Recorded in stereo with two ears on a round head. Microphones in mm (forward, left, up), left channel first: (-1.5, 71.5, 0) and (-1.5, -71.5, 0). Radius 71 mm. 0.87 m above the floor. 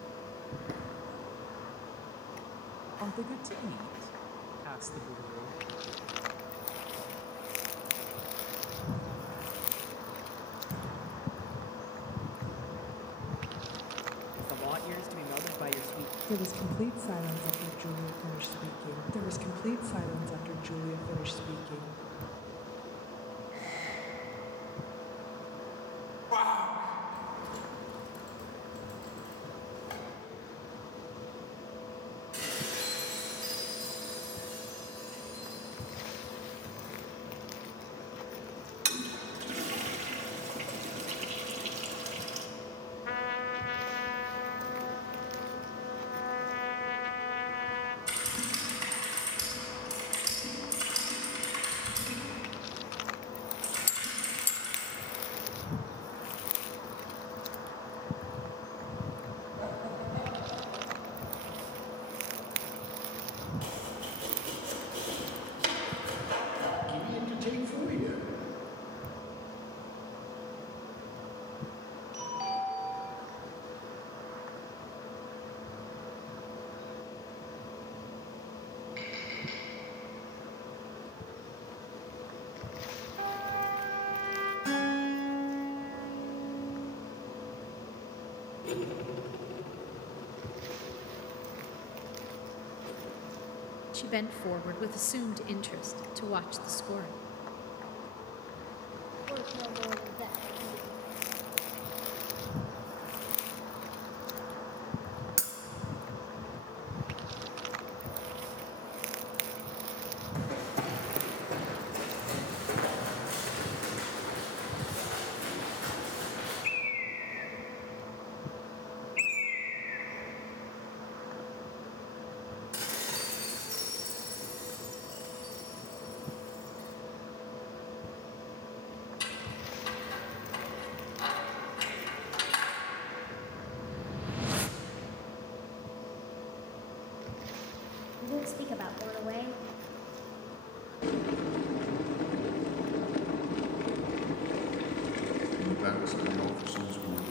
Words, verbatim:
Are they good to eat? Asked the Boogaloo. The want years to be melted by your sweet. There was complete silence after Julia finished speaking. There was complete silence after Julia finished speaking. She bent forward with assumed interest to watch the squirrel. Worth no more than that. Speak about going away. And that was the officers who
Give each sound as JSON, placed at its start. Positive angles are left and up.
{"t": 0.5, "sound": "footsteps", "side_deg": -50, "distance_m": 1.3}
{"t": 3.0, "sound": "a woman speaking", "side_deg": -15, "distance_m": 0.5}
{"t": 8.9, "sound": "a thud", "side_deg": -75, "distance_m": 4.5}
{"t": 14.4, "sound": "a man speaking", "side_deg": 50, "distance_m": 0.6}
{"t": 16.3, "sound": "a woman speaking", "side_deg": 15, "distance_m": 0.7}
{"t": 19.1, "sound": "a woman speaking", "side_deg": 0, "distance_m": 1.0}
{"t": 23.5, "sound": "a squeak", "side_deg": -70, "distance_m": 6.5}
{"t": 26.3, "sound": "a shout", "side_deg": 30, "distance_m": 2.0}
{"t": 32.3, "sound": "dishes clattering", "side_deg": -55, "distance_m": 4.5}
{"t": 38.9, "sound": "a toilet flushing", "side_deg": -45, "distance_m": 1.0}
{"t": 43.0, "sound": "a trumpet", "side_deg": 65, "distance_m": 0.6}
{"t": 48.1, "sound": "typing on a keyboard", "side_deg": -25, "distance_m": 4.0}
{"t": 53.9, "sound": "a bell", "side_deg": 10, "distance_m": 0.7}
{"t": 59.6, "sound": "laughter", "side_deg": -55, "distance_m": 5.0}
{"t": 63.6, "sound": "chopping", "side_deg": -55, "distance_m": 2.5}
{"t": 66.9, "sound": "a man speaking", "side_deg": -60, "distance_m": 2.0}
{"t": 72.1, "sound": "a doorbell", "side_deg": -20, "distance_m": 5.0}
{"t": 79.0, "sound": "tapping", "side_deg": -75, "distance_m": 7.0}
{"t": 83.2, "sound": "a trumpet", "side_deg": -50, "distance_m": 1.3}
{"t": 84.7, "sound": "a guitar", "side_deg": -40, "distance_m": 6.5}
{"t": 88.6, "sound": "cutlery clinking", "side_deg": 50, "distance_m": 1.3}
{"t": 93.9, "sound": "a woman speaking", "side_deg": 55, "distance_m": 0.5}
{"t": 99.3, "sound": "a woman speaking", "side_deg": -30, "distance_m": 0.8}
{"t": 105.4, "sound": "breaking glass", "side_deg": -20, "distance_m": 1.0}
{"t": 110.3, "sound": "running footsteps", "side_deg": -40, "distance_m": 3.0}
{"t": 116.6, "sound": "a bird", "side_deg": 50, "distance_m": 1.4}
{"t": 122.7, "sound": "dishes clattering", "side_deg": -15, "distance_m": 1.7}
{"t": 129.2, "sound": "scissors", "side_deg": 30, "distance_m": 2.0}
{"t": 133.3, "sound": "a whoosh", "side_deg": -10, "distance_m": 0.7}
{"t": 138.2, "sound": "a woman speaking", "side_deg": -15, "distance_m": 1.0}
{"t": 141.0, "sound": "boiling", "side_deg": 55, "distance_m": 0.9}
{"t": 145.6, "sound": "a man speaking", "side_deg": 55, "distance_m": 1.4}